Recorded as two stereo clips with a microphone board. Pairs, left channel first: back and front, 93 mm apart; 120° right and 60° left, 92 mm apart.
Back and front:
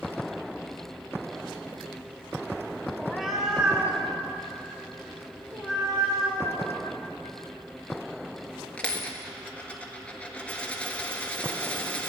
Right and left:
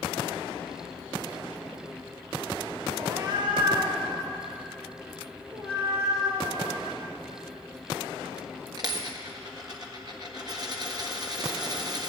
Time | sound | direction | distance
3.0 | a cat meowing | 105° left | 0.8 m
8.8 | a dropped coin | 105° left | 1.3 m